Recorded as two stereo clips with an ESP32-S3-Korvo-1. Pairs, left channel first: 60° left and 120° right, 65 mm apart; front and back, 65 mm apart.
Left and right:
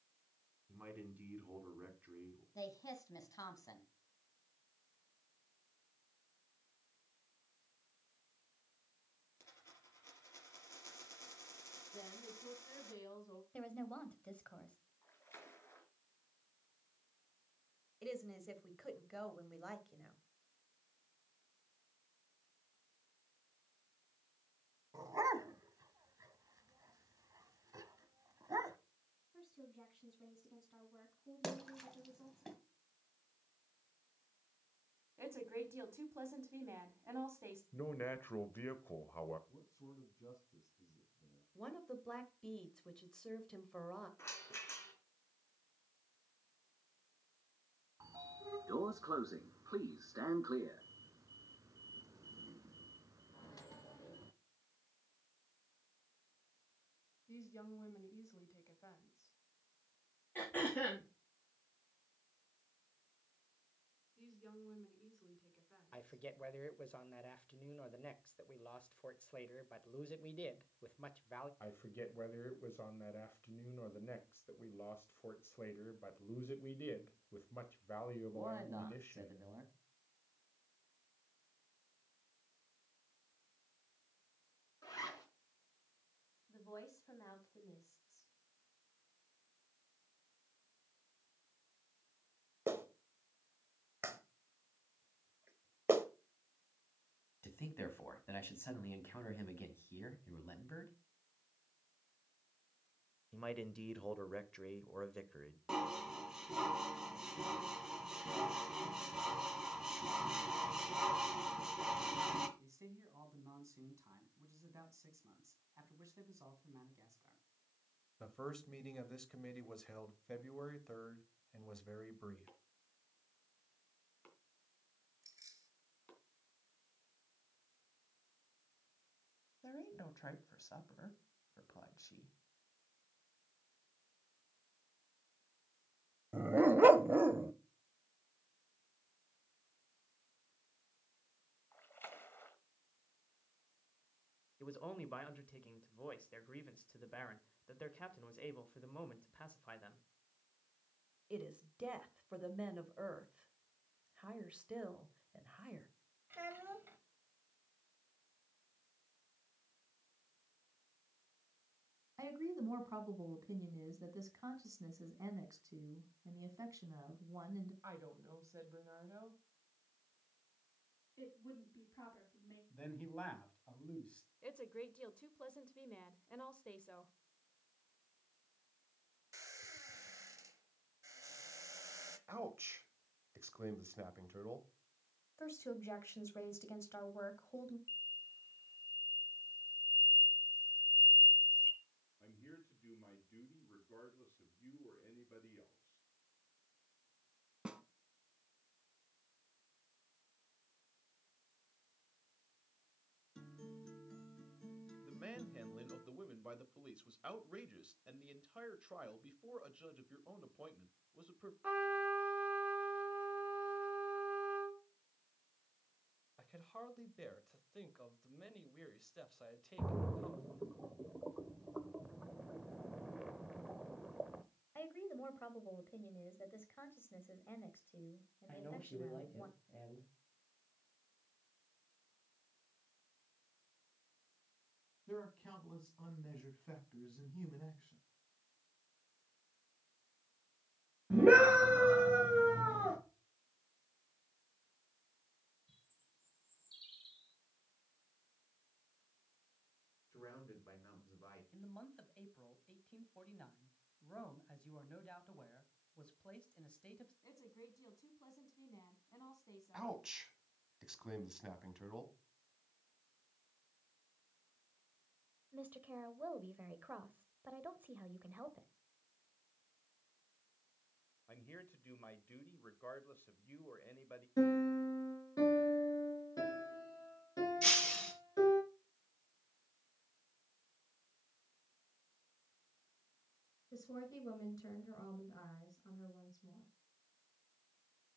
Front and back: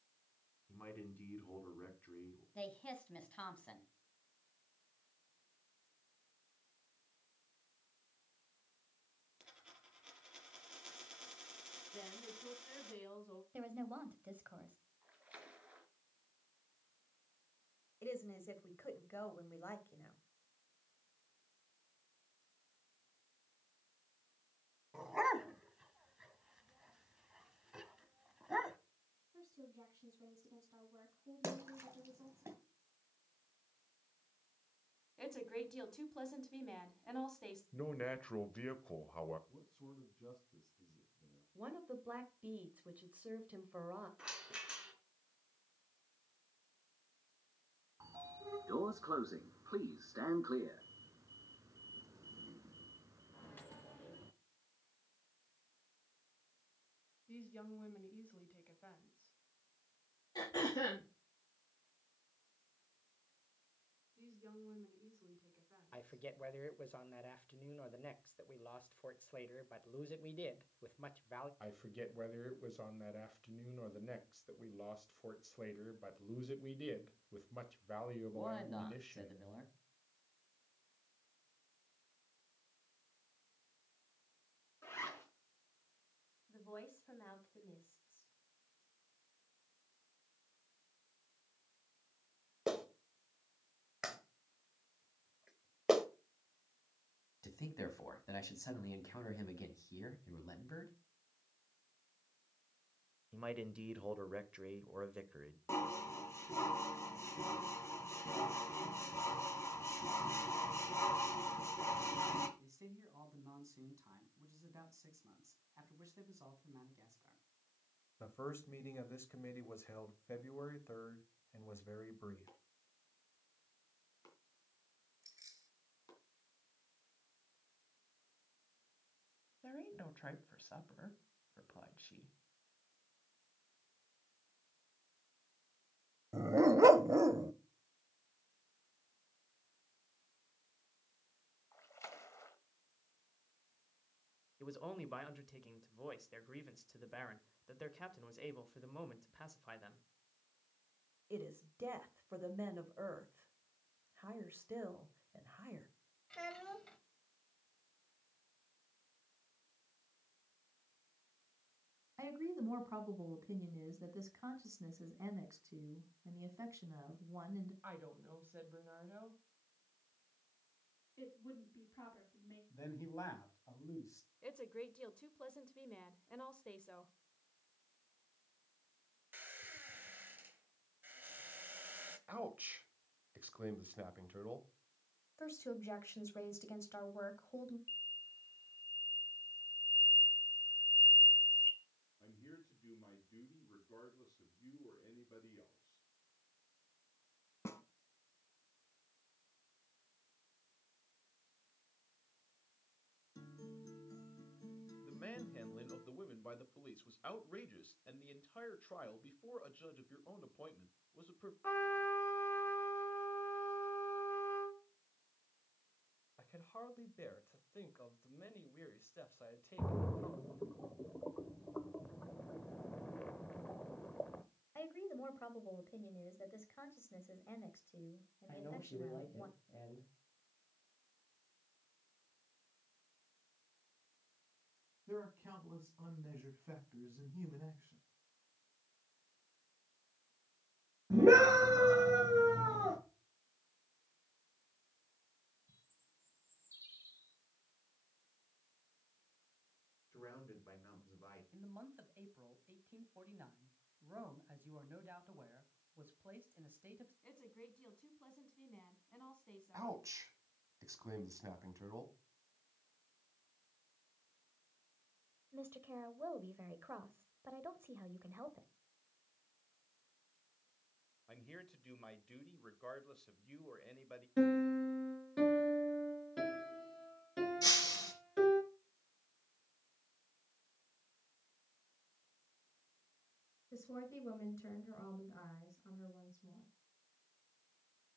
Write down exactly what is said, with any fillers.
He might indeed hold a rectory. They hissed Miss Thompson. Then they took their veils over. There was no want of discourse. It isn't as if we couldn't go when we like, you know. First two objections raised against our work hold nothing but the results. It's a great deal too pleasant to be mad, and I'll stay. No natural vehicle, however. What sort of justice is it there? One of the black beads which had served him for aught. Doors closing. Please stand clear. These young women easily take offense. These young women easily take offense. I forget whether it was on that afternoon or the next that we lost Fort Slater, but lose it we did, with much valor. I forget whether it was on that afternoon or the next that we lost Fort Slater, but lose it we did, with much valuable Why ammunition. Not, said the miller. The voice from out the mists. To think, therefore, that I should suddenly encounter him again here in Roulettenberg? He might indeed hold a rectory or a vicarage. They stayed here all the monsoon time, which is about six months, after which they resolved for Madagascar. The first meeting of this committee was held February third and was very brief. There ain't no tripe for supper, replied she. It was only by undertaking to voice their grievance to the Baron that their captain was able for the moment to pacify them. It is death for the men of earth, higher still and higher. Mommy? I agree the more probable opinion is that this consciousness is annexed to, and the affection of, one and... I don't know, said Bernardo. It wouldn't be proper for me. Then he laughed, a loose. It's a great deal too pleasant to be mad, and I'll stay so. Ouch! Exclaimed the snapping turtle. First two objections raised against our work hold... I'm here to do my duty regardless of you or anybody else. The manhandling of the women by the police was outrageous, and the entire trial before a judge of your own appointment was a per... I could hardly bear to think of the many weary steps I had taken to come. I agree the more probable opinion is that this consciousness is annexed to, and the I know she would like it, one. and... There are countless unmeasured factors in human action. No! Surrounded by mountains of ice. In the month of April, eighteen forty-nine, Rome, as you are no doubt aware, was placed in a state of... It's a great deal too pleasant to be mad, and I'll stay so. Ouch! Exclaimed the snapping turtle. Mister Kara will be very cross, but I don't see how you can help it. I'm here to do my duty regardless of you or anybody... The swarthy woman turned her almond eyes on her once more.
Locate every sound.
0.7 s a man speaking: 55° right, 3 m
2.5 s a woman speaking: 70° left, 2 m
9.4 s a dropped coin: 105° left, 4 m
11.9 s a woman speaking: 60° left, 2.5 m
13.5 s a woman speaking: 125° left, 1.4 m
15.0 s a splash: 110° left, 2.5 m
18.0 s a woman speaking: 30° right, 1.7 m
24.9 s a dog barking: 100° right, 1.0 m
29.3 s a woman speaking: 145° left, 2.5 m
31.4 s a splash: 145° left, 2.5 m
35.2 s a woman speaking: 80° right, 2.5 m
37.7 s a man speaking: 60° left, 1.0 m
39.5 s a man speaking: 80° left, 3 m
41.5 s a woman speaking: 130° left, 1.5 m
44.2 s a rattle: 105° left, 4 m
48.0 s a sliding door: 150° right, 0.5 m
53.3 s a microwave: 55° left, 3.5 m
57.3 s a woman speaking: 60° left, 1.3 m
60.4 s throat clearing: straight ahead, 4 m
64.2 s a woman speaking: 145° left, 3.5 m
65.9 s a man speaking: 25° left, 0.9 m
71.6 s a man speaking: 90° left, 1.1 m
78.3 s a man speaking: 85° right, 2 m
84.8 s a zipper: 45° left, 4.5 m
86.5 s a woman speaking: 50° left, 2.5 m
92.7 s a clap: 105° right, 1.4 m
97.4 s a man speaking: 15° left, 2.5 m
103.3 s a man speaking: 125° left, 0.9 m
105.7 s dishes clattering: 40° right, 1.6 m
112.6 s a man speaking: 150° right, 2.5 m
118.2 s a man speaking: 15° right, 1.2 m
122.5 s chopping: 5° right, 2.5 m
125.2 s keys jangling: 150° right, 3.5 m
129.6 s a woman speaking: 60° left, 1.6 m
136.3 s a dog barking: 170° right, 0.6 m
141.7 s a splash: 15° left, 1.0 m
144.6 s a man speaking: 85° left, 0.9 m
151.3 s a woman speaking: straight behind, 1.5 m
156.3 s a child speaking: 75° right, 1.4 m
162.2 s a woman speaking: 145° right, 2.5 m
167.8 s a woman speaking: 130° right, 2.5 m
171.2 s a woman speaking: 30° left, 5.5 m
172.7 s a man speaking: 10° right, 2.5 m
174.4 s a woman speaking: 35° left, 0.9 m
179.3 s a squeak: 125° right, 1.2 m
182.3 s a man speaking: 130° right, 1.3 m
185.4 s a woman speaking: 30° left, 1.8 m
187.9 s an explosion: 35° left, 0.7 m
192.2 s a man speaking: 10° left, 4 m
197.7 s a snare drum: 45° right, 0.9 m
203.3 s a guitar: 20° right, 2 m
205.0 s a man speaking: 55° right, 1.2 m
211.6 s a trumpet: 55° right, 1.9 m
216.4 s a man speaking: 20° right, 1.2 m
219.8 s a splash: 40° right, 0.9 m
224.8 s a woman speaking: 25° left, 1.7 m
228.5 s a man speaking: 5° right, 2.5 m
235.1 s a man speaking: 135° left, 2.5 m
241.1 s a scream: 175° left, 2 m
245.7 s a bird: 140° left, 3 m
250.1 s a man speaking: 30° left, 5 m
251.5 s a man speaking: 130° left, 1.9 m
257.2 s a woman speaking: 70° left, 2.5 m
259.7 s a man speaking: 160° left, 2.0 m
265.5 s a woman speaking: 165° right, 1.1 m
271.3 s a man speaking: 80° left, 1.0 m
274.4 s a piano: 85° left, 3 m
277.6 s breaking glass: 20° right, 3.5 m
283.7 s a woman speaking: 40° left, 5.5 m